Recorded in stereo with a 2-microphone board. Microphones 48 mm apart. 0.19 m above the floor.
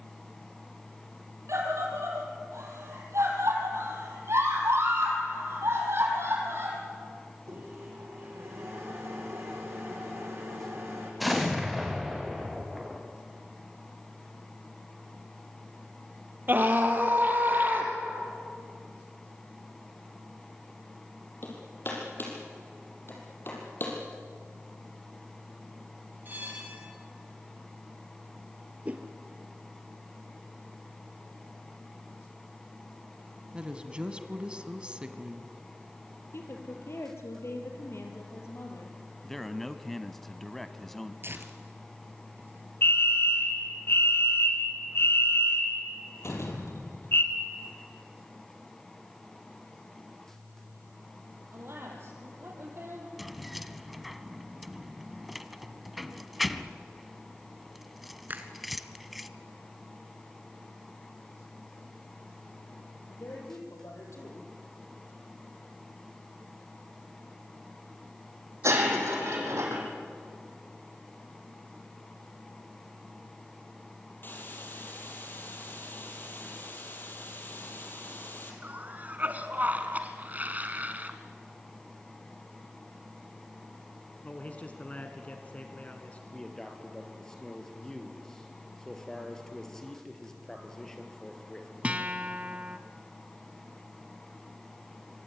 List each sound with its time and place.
1.5 s a scream: 80° right, 6.5 m; by 6.8 s 60° right (ahead or behind), 8 m
7.5 s a microwave: 70° right (ahead or behind), 8.5 m
11.2 s an explosion: centre (ahead or behind), 5 m
16.5 s a scream: 45° right (ahead or behind), 4.5 m
21.4 s hammering: 50° left (ahead or behind), 6 m
26.2 s a bell: 40° right (ahead or behind), 10 m
28.9 s a whoosh: 30° right (ahead or behind), 2.5 m
33.5 s a woman speaking: 20° right (ahead or behind), 1.4 m
36.3 s a woman speaking: 65° left (ahead or behind), 4.5 m
39.2 s a man speaking: 5° left (ahead or behind), 1.0 m
41.2 s tearing paper: 55° right (ahead or behind), 2 m
42.8 s a fire alarm: 55° left (ahead or behind), 3.5 m
46.2 s a door slam: 70° left (ahead or behind), 3.5 m
51.5 s a woman speaking: 60° right (ahead or behind), 7 m
53.2 s keys jangling: centre (ahead or behind), 0.9 m
58.3 s a finger snap: 40° right (ahead or behind), 2 m
63.1 s a man speaking: 80° left, 6 m
68.6 s breaking glass: 75° right (ahead or behind), 5.5 m
74.2 s a hiss: 45° left (ahead or behind), 4 m
78.6 s a cough: 35° right (ahead or behind), 2.0 m
84.2 s a man speaking: 30° left (ahead or behind), 1.6 m
86.3 s a man speaking: 10° left (ahead or behind), 3.5 m
91.8 s a guitar: 30° right (ahead or behind), 1.2 m